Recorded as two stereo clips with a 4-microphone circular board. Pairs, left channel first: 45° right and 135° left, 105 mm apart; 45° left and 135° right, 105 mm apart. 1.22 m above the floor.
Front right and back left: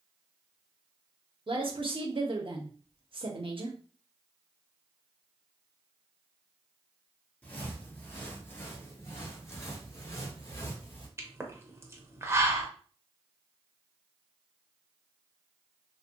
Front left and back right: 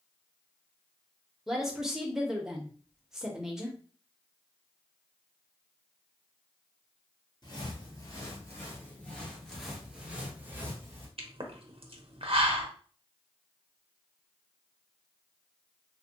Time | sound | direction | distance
1.5 | a woman speaking | 140° left | 0.8 m
7.4 | footsteps | 25° left | 1.6 m
11.2 | a pop | 160° right | 0.7 m